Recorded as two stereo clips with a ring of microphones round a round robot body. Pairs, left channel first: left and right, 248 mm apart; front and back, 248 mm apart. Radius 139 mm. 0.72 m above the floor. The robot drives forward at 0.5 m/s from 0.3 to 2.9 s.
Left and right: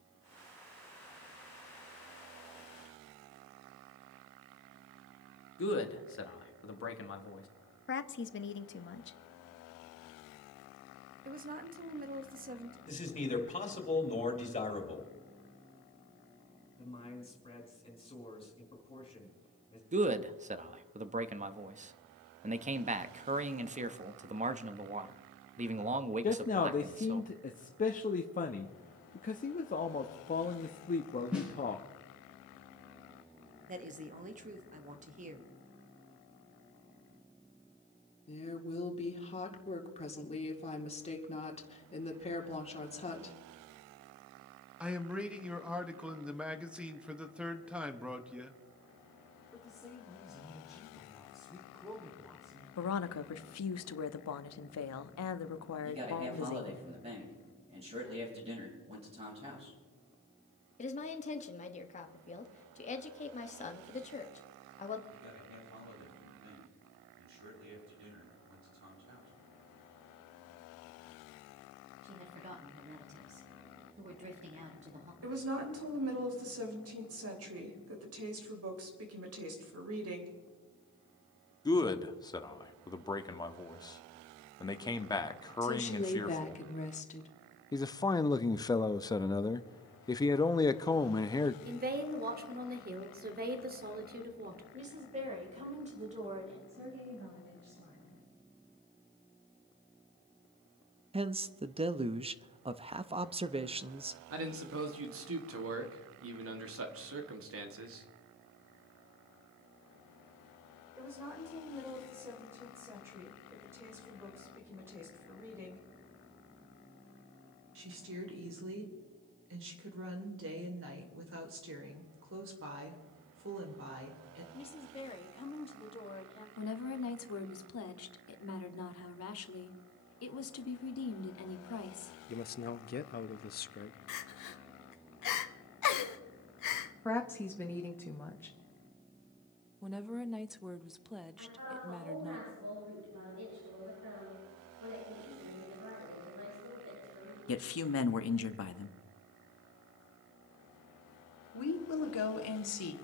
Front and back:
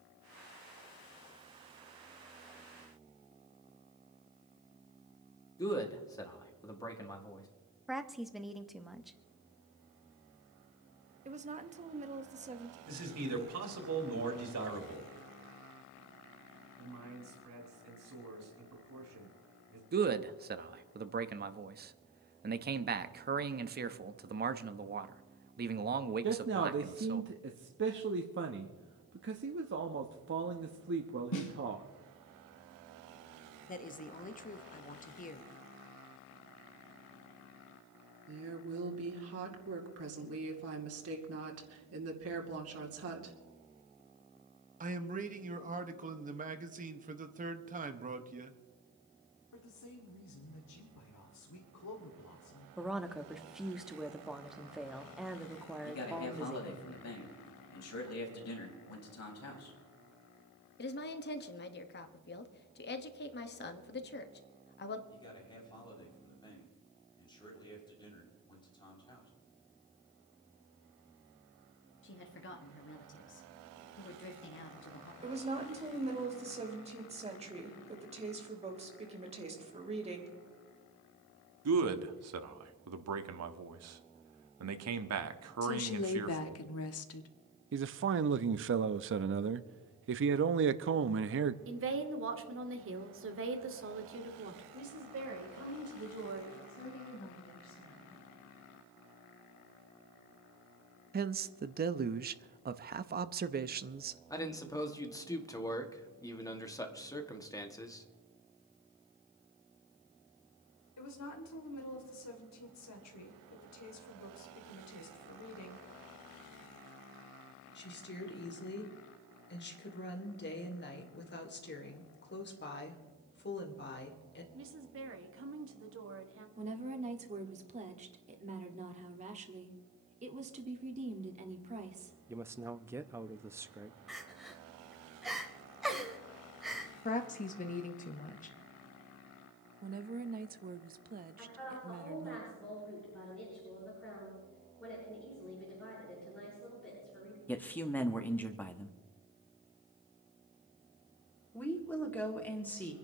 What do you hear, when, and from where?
5.6 s a man speaking: 75° left, 1.7 m
7.9 s a woman speaking: 90° left, 0.9 m
11.2 s a woman speaking: 130° right, 1.0 m
12.9 s a man speaking: 150° left, 3.5 m
16.8 s a man speaking: 155° left, 4 m
19.9 s a man speaking: 145° right, 0.9 m
26.2 s a man speaking: 145° left, 0.9 m
31.3 s a snare drum: 5° right, 2.5 m
33.7 s a woman speaking: 45° right, 1.1 m
38.3 s a woman speaking: 155° left, 2.5 m
44.8 s a man speaking: 170° right, 1.2 m
49.5 s a man speaking: straight ahead, 2 m
52.8 s a woman speaking: 90° left, 0.9 m
55.8 s a man speaking: 20° right, 4 m
60.8 s a woman speaking: 35° left, 1.2 m
65.1 s a man speaking: 70° right, 5.5 m
72.0 s a woman speaking: 30° right, 1.5 m
75.2 s a woman speaking: 115° right, 3.5 m
81.7 s a man speaking: 165° left, 1.2 m
85.6 s a woman speaking: 25° left, 1.2 m
87.7 s a man speaking: 160° left, 0.6 m
91.7 s a woman speaking: 145° right, 1.9 m
94.7 s a woman speaking: 155° right, 3.5 m
96.7 s a woman speaking: 35° right, 4 m
101.1 s a man speaking: 150° right, 0.7 m
104.3 s a man speaking: 75° right, 1.7 m
111.0 s a woman speaking: 10° right, 2.5 m
117.8 s a woman speaking: 45° right, 2.5 m
124.5 s a woman speaking: 155° left, 1.6 m
126.6 s a woman speaking: 115° left, 1.4 m
132.3 s a man speaking: 105° left, 0.5 m
134.1 s crying: 90° left, 1.0 m
137.1 s a woman speaking: 15° left, 0.9 m
139.8 s a woman speaking: 175° right, 0.8 m
141.4 s a woman speaking: 85° right, 8.5 m
147.5 s a man speaking: 85° left, 1.1 m
151.5 s a woman speaking: 85° left, 2 m